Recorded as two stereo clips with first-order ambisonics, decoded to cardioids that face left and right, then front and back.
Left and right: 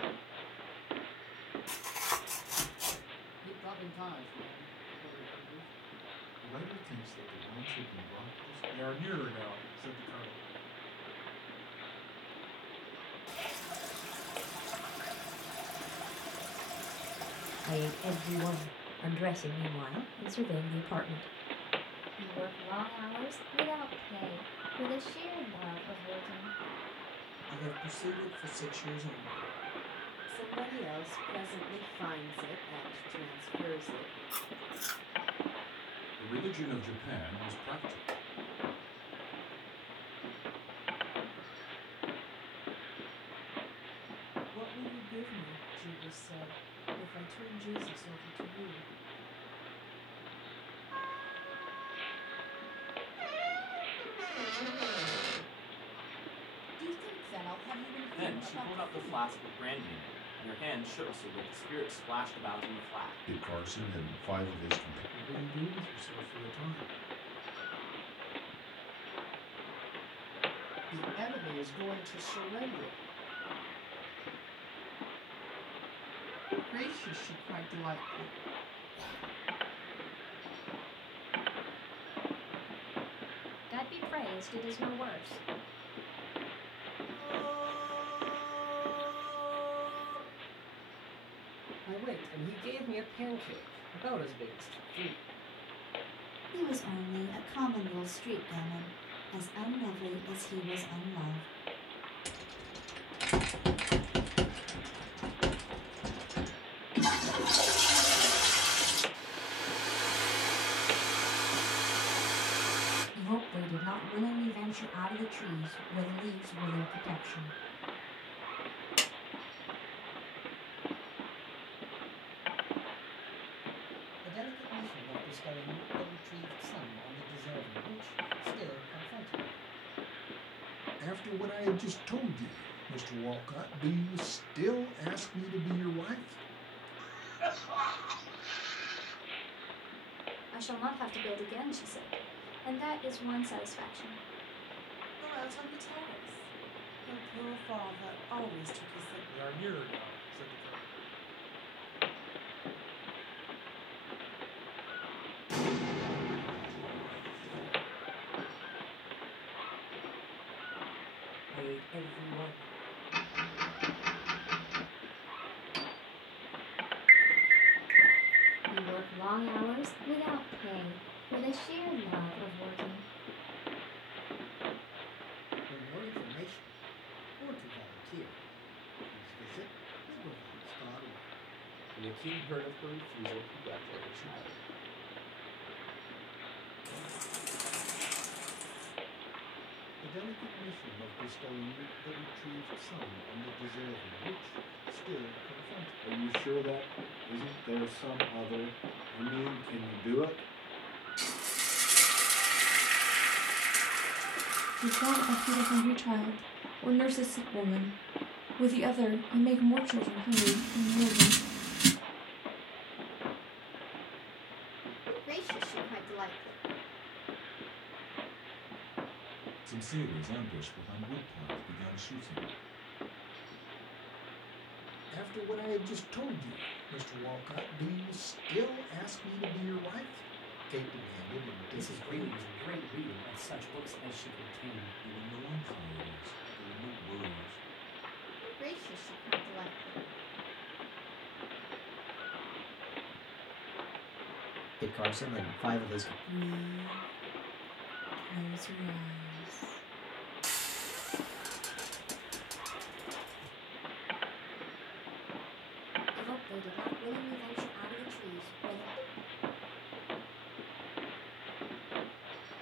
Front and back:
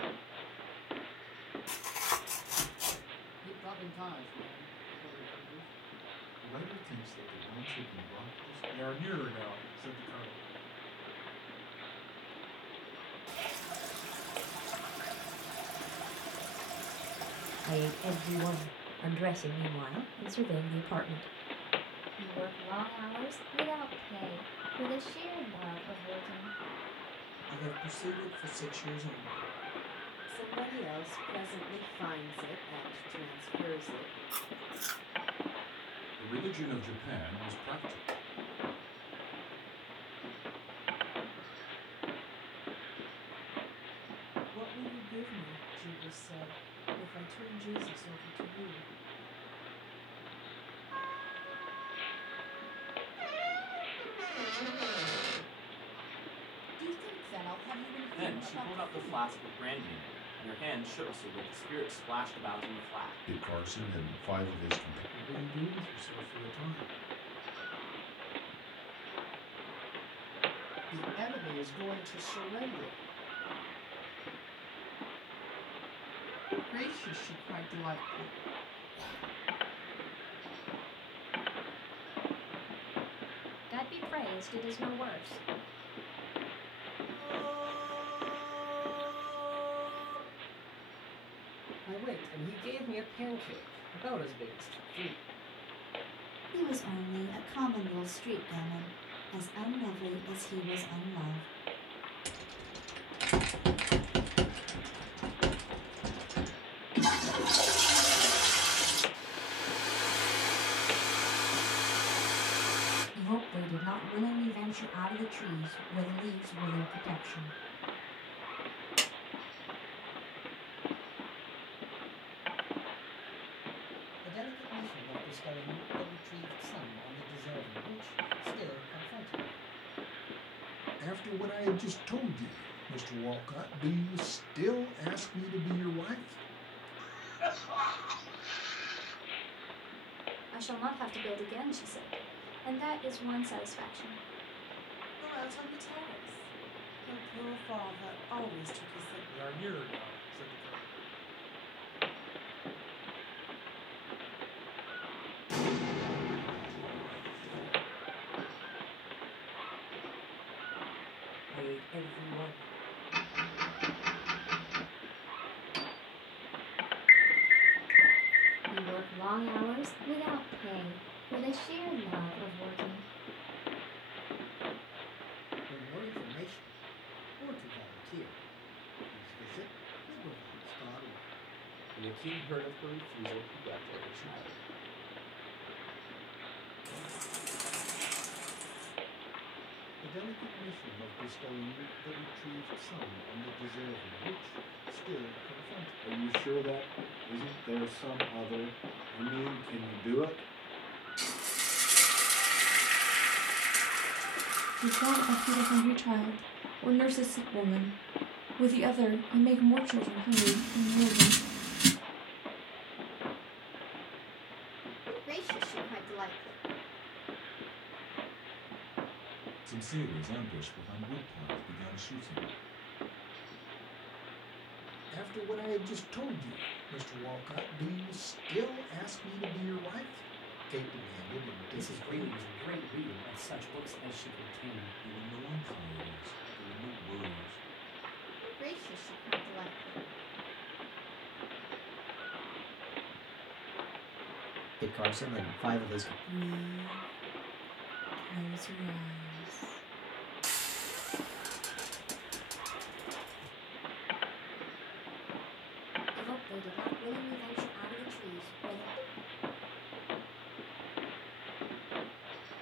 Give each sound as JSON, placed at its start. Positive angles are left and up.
{"t": 1.7, "sound": "tearing paper", "azimuth_deg": 30, "distance_m": 0.5}
{"t": 3.4, "sound": "a man speaking", "azimuth_deg": 105, "distance_m": 0.9}
{"t": 6.4, "sound": "a man speaking", "azimuth_deg": 70, "distance_m": 1.1}
{"t": 8.7, "sound": "a man speaking", "azimuth_deg": 55, "distance_m": 1.4}
{"t": 13.3, "sound": "dripping", "azimuth_deg": 155, "distance_m": 0.7}
{"t": 17.6, "sound": "a woman speaking", "azimuth_deg": 145, "distance_m": 0.5}
{"t": 22.2, "sound": "a woman speaking", "azimuth_deg": 130, "distance_m": 1.4}
{"t": 27.5, "sound": "a woman speaking", "azimuth_deg": 45, "distance_m": 1.1}
{"t": 30.3, "sound": "a woman speaking", "azimuth_deg": -25, "distance_m": 0.8}
{"t": 34.3, "sound": "chewing", "azimuth_deg": 145, "distance_m": 1.3}
{"t": 36.2, "sound": "a man speaking", "azimuth_deg": 150, "distance_m": 1.2}
{"t": 38.1, "sound": "chopping", "azimuth_deg": -150, "distance_m": 0.7}
{"t": 44.5, "sound": "a woman speaking", "azimuth_deg": 135, "distance_m": 1.3}
{"t": 50.9, "sound": "a trumpet", "azimuth_deg": -160, "distance_m": 0.7}
{"t": 53.2, "sound": "a squeak", "azimuth_deg": -140, "distance_m": 0.9}
{"t": 56.8, "sound": "a woman speaking", "azimuth_deg": -175, "distance_m": 0.6}
{"t": 58.2, "sound": "a man speaking", "azimuth_deg": 120, "distance_m": 0.9}
{"t": 63.3, "sound": "a man speaking", "azimuth_deg": -5, "distance_m": 0.9}
{"t": 65.1, "sound": "a man speaking", "azimuth_deg": 120, "distance_m": 1.2}
{"t": 70.9, "sound": "a man speaking", "azimuth_deg": -150, "distance_m": 1.3}
{"t": 76.5, "sound": "a woman speaking", "azimuth_deg": -40, "distance_m": 1.1}
{"t": 78.9, "sound": "whispering", "azimuth_deg": 50, "distance_m": 1.3}
{"t": 83.7, "sound": "a woman speaking", "azimuth_deg": 50, "distance_m": 0.5}
{"t": 87.1, "sound": "singing", "azimuth_deg": 105, "distance_m": 1.0}
{"t": 91.9, "sound": "a man speaking", "azimuth_deg": -110, "distance_m": 0.6}
{"t": 96.5, "sound": "a woman speaking", "azimuth_deg": 120, "distance_m": 1.3}
{"t": 102.2, "sound": "a rattle", "azimuth_deg": 170, "distance_m": 0.6}
{"t": 107.0, "sound": "a toilet flushing", "azimuth_deg": 125, "distance_m": 1.3}
{"t": 109.1, "sound": "a hair dryer", "azimuth_deg": -25, "distance_m": 0.7}
{"t": 113.2, "sound": "a woman speaking", "azimuth_deg": 55, "distance_m": 1.2}
{"t": 119.0, "sound": "a clap", "azimuth_deg": 105, "distance_m": 0.9}
{"t": 124.2, "sound": "a man speaking", "azimuth_deg": -45, "distance_m": 1.0}
{"t": 131.0, "sound": "a man speaking", "azimuth_deg": -45, "distance_m": 0.5}
{"t": 137.0, "sound": "a cough", "azimuth_deg": -30, "distance_m": 1.2}
{"t": 140.5, "sound": "a woman speaking", "azimuth_deg": 130, "distance_m": 1.0}
{"t": 145.2, "sound": "a woman speaking", "azimuth_deg": -55, "distance_m": 0.8}
{"t": 149.3, "sound": "a man speaking", "azimuth_deg": -115, "distance_m": 0.6}
{"t": 155.5, "sound": "an explosion", "azimuth_deg": 45, "distance_m": 0.8}
{"t": 161.5, "sound": "a woman speaking", "azimuth_deg": 35, "distance_m": 0.8}
{"t": 163.1, "sound": "ticking", "azimuth_deg": 95, "distance_m": 0.8}
{"t": 165.7, "sound": "a piano", "azimuth_deg": -145, "distance_m": 1.1}
{"t": 167.1, "sound": "an alarm", "azimuth_deg": -40, "distance_m": 0.6}
{"t": 168.7, "sound": "a woman speaking", "azimuth_deg": 115, "distance_m": 0.6}
{"t": 175.7, "sound": "a man speaking", "azimuth_deg": 45, "distance_m": 0.7}
{"t": 181.9, "sound": "a man speaking", "azimuth_deg": -155, "distance_m": 0.7}
{"t": 186.8, "sound": "a bird", "azimuth_deg": 100, "distance_m": 0.6}
{"t": 190.0, "sound": "a man speaking", "azimuth_deg": 75, "distance_m": 0.6}
{"t": 196.0, "sound": "a man speaking", "azimuth_deg": 95, "distance_m": 1.1}
{"t": 201.2, "sound": "frying", "azimuth_deg": -135, "distance_m": 0.6}
{"t": 204.8, "sound": "a woman speaking", "azimuth_deg": -175, "distance_m": 0.6}
{"t": 210.3, "sound": "a bird", "azimuth_deg": -140, "distance_m": 1.3}
{"t": 215.1, "sound": "a woman speaking", "azimuth_deg": 100, "distance_m": 0.8}
{"t": 219.7, "sound": "a man speaking", "azimuth_deg": -140, "distance_m": 1.1}
{"t": 225.1, "sound": "a man speaking", "azimuth_deg": 90, "distance_m": 0.8}
{"t": 231.8, "sound": "a man speaking", "azimuth_deg": 120, "distance_m": 1.3}
{"t": 235.0, "sound": "a man speaking", "azimuth_deg": 130, "distance_m": 1.4}
{"t": 238.4, "sound": "a woman speaking", "azimuth_deg": -160, "distance_m": 0.6}
{"t": 244.8, "sound": "a man speaking", "azimuth_deg": 135, "distance_m": 0.6}
{"t": 246.2, "sound": "a woman speaking", "azimuth_deg": 100, "distance_m": 0.7}
{"t": 250.4, "sound": "frying", "azimuth_deg": -165, "distance_m": 0.8}
{"t": 256.1, "sound": "a woman speaking", "azimuth_deg": -55, "distance_m": 0.8}
{"t": 259.0, "sound": "a cowbell", "azimuth_deg": 125, "distance_m": 1.3}